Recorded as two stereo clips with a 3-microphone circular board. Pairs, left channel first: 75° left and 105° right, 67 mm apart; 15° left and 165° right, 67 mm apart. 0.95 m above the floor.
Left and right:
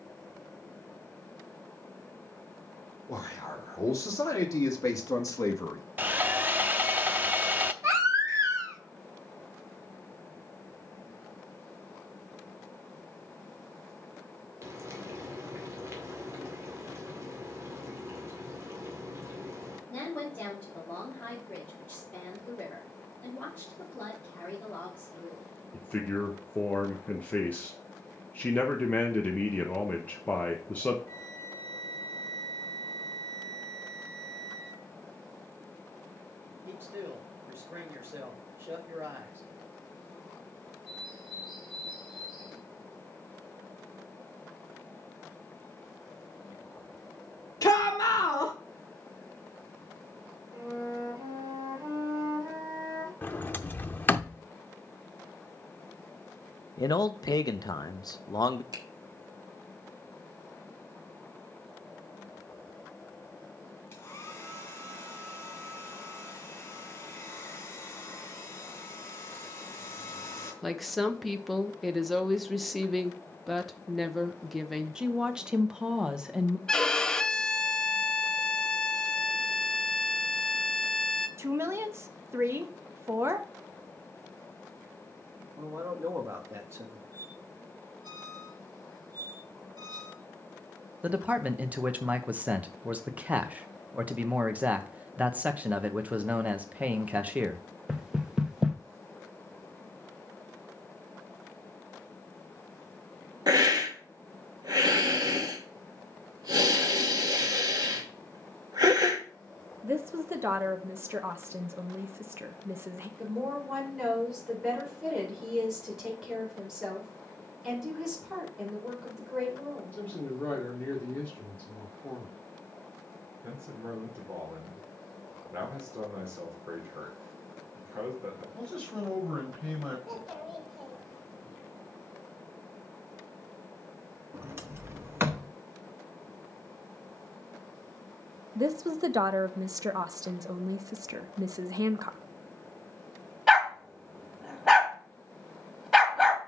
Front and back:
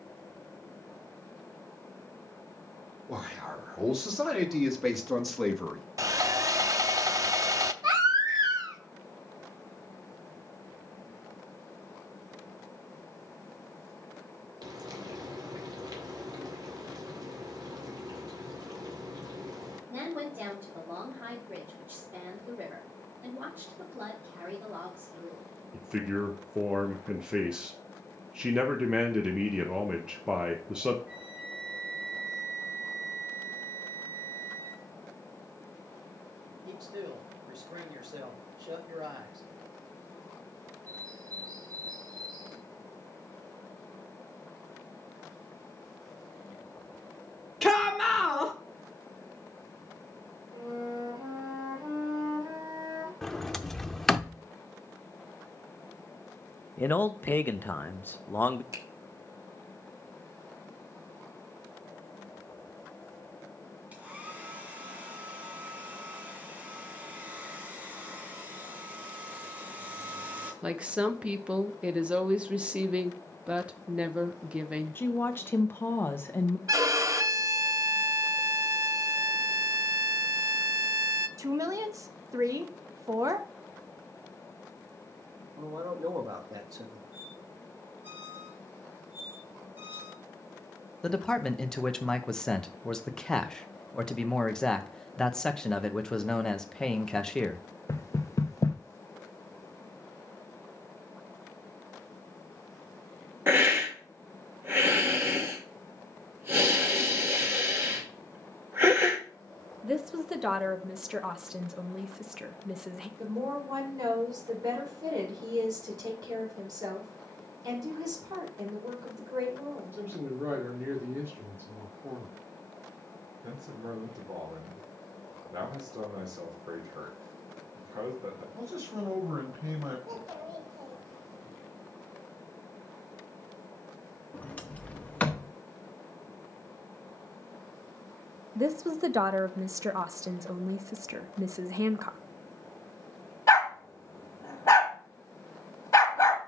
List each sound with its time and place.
3.1 s a man speaking: 115° left, 2.5 m; by 5.9 s 100° left, 1.2 m
6.0 s sawing: 160° right, 0.5 m
7.8 s a baby crying: 155° right, 4.5 m
14.6 s frying: 150° right, 2.0 m
19.9 s a woman speaking: 140° left, 2.5 m
25.7 s a man speaking: 125° left, 0.9 m
31.1 s a flute: 125° left, 3 m
36.6 s a man speaking: 160° right, 4 m
40.9 s a bird: 170° left, 4 m
47.6 s a shout: 105° left, 2.0 m
50.5 s a flute: 150° right, 4 m
53.2 s a sliding door: 95° left, 0.6 m
56.8 s a man speaking: 75° left, 0.6 m
58.7 s a finger snap: 125° right, 1.5 m
63.9 s a hair dryer: 125° left, 2.5 m
70.6 s a woman speaking: 165° left, 0.8 m
75.0 s a woman speaking: 30° right, 0.9 m
76.7 s a violin: 155° left, 0.5 m
81.4 s a woman speaking: 145° right, 1.0 m
85.6 s a man speaking: 150° right, 1.7 m
87.1 s a squeak: 110° right, 3 m
91.0 s a man speaking: 60° right, 0.9 m
97.9 s knocking: 25° right, 0.9 m
103.5 s a hiss: 115° right, 1.6 m
109.8 s a woman speaking: 90° right, 1.0 m
113.2 s a woman speaking: 175° left, 4 m
119.9 s a man speaking: 140° left, 2 m
123.4 s a man speaking: 155° right, 3.5 m
128.5 s a man speaking: 155° left, 4 m
130.1 s a child speaking: 170° left, 3 m
134.3 s a sliding door: 50° right, 0.8 m
138.6 s a woman speaking: 130° right, 0.6 m
143.5 s a dog barking: 20° right, 1.4 m